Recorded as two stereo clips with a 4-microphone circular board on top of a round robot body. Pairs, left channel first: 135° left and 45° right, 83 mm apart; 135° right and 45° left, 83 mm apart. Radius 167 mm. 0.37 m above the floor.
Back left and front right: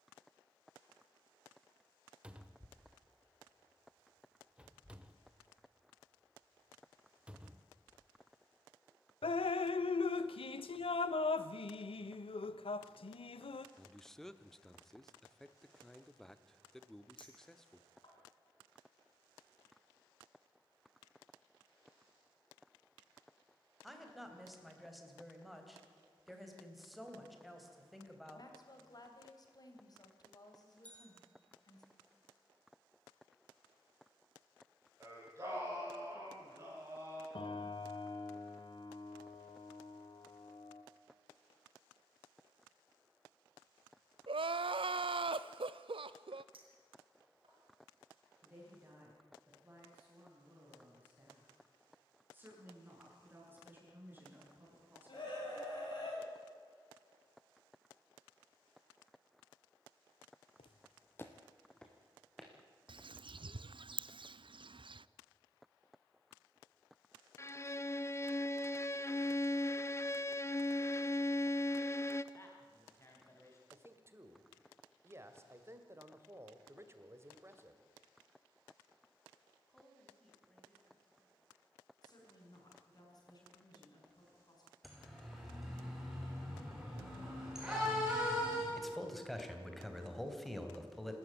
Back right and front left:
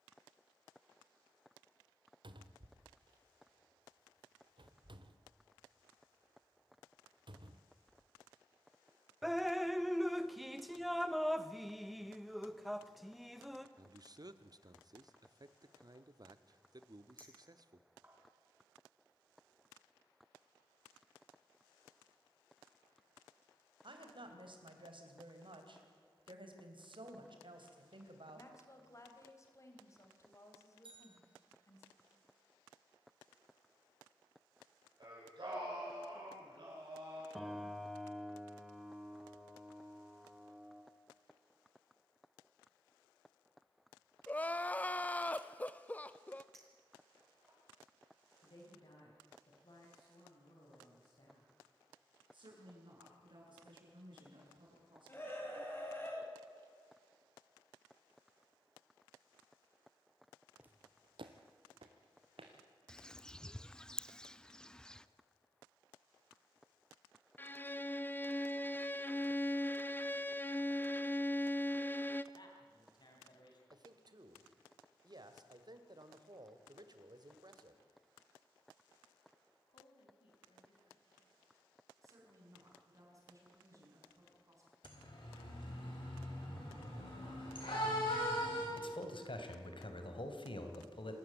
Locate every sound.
2.2 s a cupboard door: 30° left, 1.2 m
9.2 s dripping: 135° left, 0.7 m
13.8 s a man speaking: 50° left, 1.1 m
17.2 s a clink: 115° left, 4 m
23.8 s a woman speaking: 45° left, 3.5 m
28.4 s a woman speaking: 175° left, 3.5 m
30.8 s a bell: 60° left, 3.5 m
35.0 s singing: 10° left, 7.5 m
37.4 s a piano: 135° left, 1.8 m
44.3 s crying: 65° right, 0.5 m
46.5 s a clink: 50° right, 5 m
48.4 s a woman speaking: 115° right, 4.5 m
52.3 s a woman speaking: 20° left, 8 m
55.1 s a scream: 160° left, 9 m
60.6 s footsteps: 125° left, 0.7 m; by 62.5 s 45° left, 3 m
62.9 s a bird: 55° right, 0.5 m
67.4 s a violin: 170° left, 0.9 m
72.3 s a man speaking: 165° right, 3.5 m
73.7 s a man speaking: 15° left, 2.0 m
79.7 s a woman speaking: 140° right, 4.5 m
82.0 s a woman speaking: 95° left, 6.5 m
84.8 s a siren: 135° right, 5 m; by 88.6 s 130° right, 10 m
88.7 s a man speaking: 135° right, 3 m